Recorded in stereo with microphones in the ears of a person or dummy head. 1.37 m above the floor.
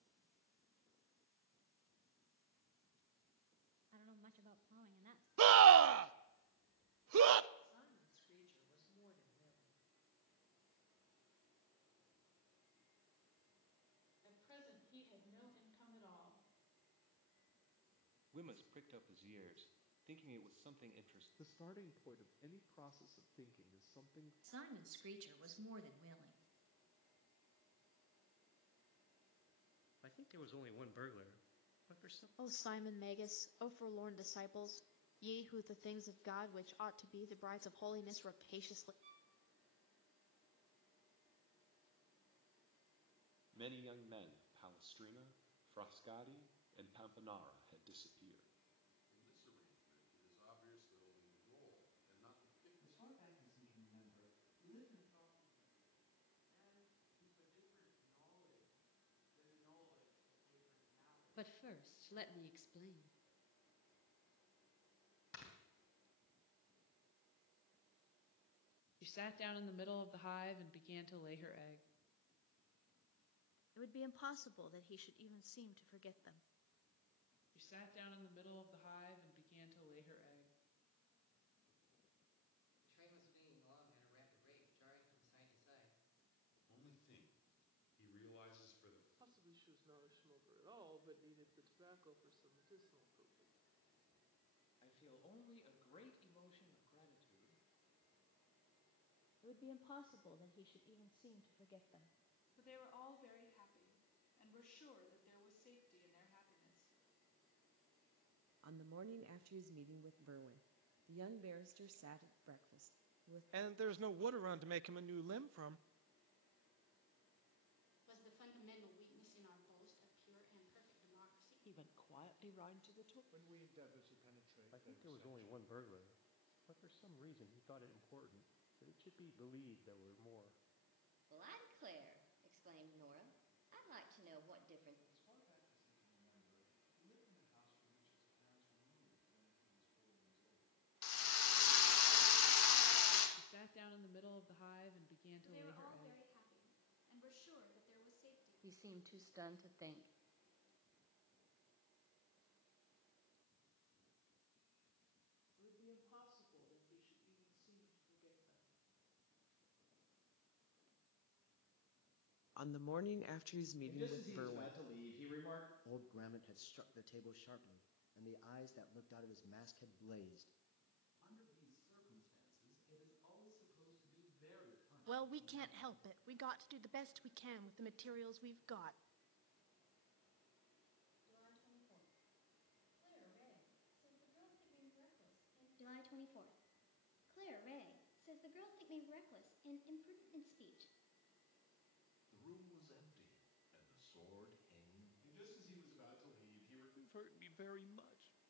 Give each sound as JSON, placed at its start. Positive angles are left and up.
{"t": 3.9, "sound": "a woman speaking", "side_deg": -40, "distance_m": 1.0}
{"t": 5.4, "sound": "a scream", "side_deg": -80, "distance_m": 0.7}
{"t": 7.6, "sound": "a woman speaking", "side_deg": 55, "distance_m": 3.5}
{"t": 14.2, "sound": "a woman speaking", "side_deg": 20, "distance_m": 5.0}
{"t": 18.3, "sound": "a man speaking", "side_deg": -35, "distance_m": 1.2}
{"t": 21.4, "sound": "a man speaking", "side_deg": 15, "distance_m": 0.9}
{"t": 24.4, "sound": "a woman speaking", "side_deg": -75, "distance_m": 1.8}
{"t": 30.0, "sound": "a man speaking", "side_deg": 55, "distance_m": 0.9}
{"t": 32.4, "sound": "a woman speaking", "side_deg": 65, "distance_m": 0.6}
{"t": 39.0, "sound": "a violin", "side_deg": -35, "distance_m": 3.0}
{"t": 43.5, "sound": "a man speaking", "side_deg": -25, "distance_m": 1.2}
{"t": 49.1, "sound": "a man speaking", "side_deg": 85, "distance_m": 4.5}
{"t": 52.8, "sound": "a man speaking", "side_deg": 45, "distance_m": 9.5}
{"t": 55.1, "sound": "a man speaking", "side_deg": 75, "distance_m": 8.5}
{"t": 61.4, "sound": "a woman speaking", "side_deg": 45, "distance_m": 1.3}
{"t": 65.3, "sound": "snoring", "side_deg": 65, "distance_m": 3.0}
{"t": 69.0, "sound": "a woman speaking", "side_deg": 55, "distance_m": 1.1}
{"t": 73.8, "sound": "a woman speaking", "side_deg": 60, "distance_m": 0.6}
{"t": 77.5, "sound": "a woman speaking", "side_deg": 40, "distance_m": 2.5}
{"t": 82.8, "sound": "a man speaking", "side_deg": 75, "distance_m": 5.0}
{"t": 86.7, "sound": "a man speaking", "side_deg": 65, "distance_m": 4.5}
{"t": 89.2, "sound": "a woman speaking", "side_deg": -20, "distance_m": 1.5}
{"t": 94.8, "sound": "a man speaking", "side_deg": 30, "distance_m": 2.5}
{"t": 99.4, "sound": "a woman speaking", "side_deg": 25, "distance_m": 1.0}
{"t": 102.6, "sound": "a woman speaking", "side_deg": 45, "distance_m": 4.0}
{"t": 108.6, "sound": "a woman speaking", "side_deg": -75, "distance_m": 0.6}
{"t": 113.5, "sound": "a man speaking", "side_deg": -70, "distance_m": 0.5}
{"t": 118.1, "sound": "a woman speaking", "side_deg": 70, "distance_m": 4.0}
{"t": 121.7, "sound": "a woman speaking", "side_deg": 35, "distance_m": 1.1}
{"t": 123.3, "sound": "a man speaking", "side_deg": -30, "distance_m": 1.7}
{"t": 124.7, "sound": "a man speaking", "side_deg": 30, "distance_m": 0.7}
{"t": 131.3, "sound": "a woman speaking", "side_deg": -45, "distance_m": 2.0}
{"t": 135.1, "sound": "a man speaking", "side_deg": 25, "distance_m": 7.0}
{"t": 141.0, "sound": "a drill", "side_deg": 80, "distance_m": 2.0}
{"t": 143.4, "sound": "a woman speaking", "side_deg": 40, "distance_m": 0.8}
{"t": 145.4, "sound": "a woman speaking", "side_deg": 85, "distance_m": 3.5}
{"t": 148.6, "sound": "a woman speaking", "side_deg": -10, "distance_m": 0.9}
{"t": 155.6, "sound": "a woman speaking", "side_deg": 85, "distance_m": 3.5}
{"t": 162.6, "sound": "a woman speaking", "side_deg": 80, "distance_m": 0.5}
{"t": 163.9, "sound": "a man speaking", "side_deg": 50, "distance_m": 2.5}
{"t": 165.8, "sound": "a man speaking", "side_deg": 85, "distance_m": 0.7}
{"t": 171.2, "sound": "a man speaking", "side_deg": 90, "distance_m": 9.0}
{"t": 175.1, "sound": "a woman speaking", "side_deg": -60, "distance_m": 0.5}
{"t": 181.3, "sound": "a woman speaking", "side_deg": 30, "distance_m": 6.0}
{"t": 185.8, "sound": "a woman speaking", "side_deg": 40, "distance_m": 2.5}
{"t": 192.3, "sound": "a man speaking", "side_deg": 55, "distance_m": 4.0}
{"t": 195.2, "sound": "a man speaking", "side_deg": 75, "distance_m": 8.5}
{"t": 197.0, "sound": "a man speaking", "side_deg": 40, "distance_m": 0.6}